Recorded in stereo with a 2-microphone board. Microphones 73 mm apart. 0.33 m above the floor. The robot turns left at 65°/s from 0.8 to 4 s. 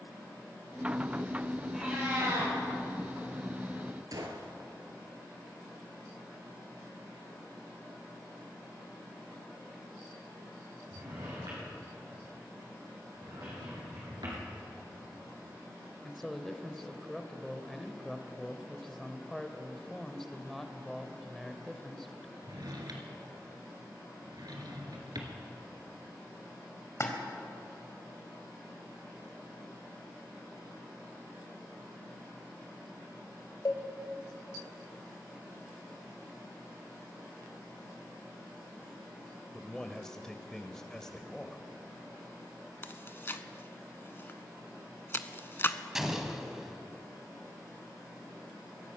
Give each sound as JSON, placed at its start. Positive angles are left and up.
{"t": 1.7, "sound": "a cat meowing", "azimuth_deg": 0, "distance_m": 3.5}
{"t": 4.1, "sound": "a gunshot", "side_deg": -60, "distance_m": 1.6}
{"t": 10.9, "sound": "a drawer", "side_deg": -80, "distance_m": 4.0}
{"t": 16.0, "sound": "a man speaking", "side_deg": 5, "distance_m": 1.0}
{"t": 22.4, "sound": "a drawer", "side_deg": -70, "distance_m": 1.8}
{"t": 27.0, "sound": "a splash", "side_deg": 40, "distance_m": 1.8}
{"t": 33.6, "sound": "a cowbell", "side_deg": 55, "distance_m": 1.0}
{"t": 39.5, "sound": "a man speaking", "side_deg": 5, "distance_m": 1.0}
{"t": 42.8, "sound": "chewing", "side_deg": 30, "distance_m": 0.5}
{"t": 46.0, "sound": "an explosion", "side_deg": -5, "distance_m": 1.1}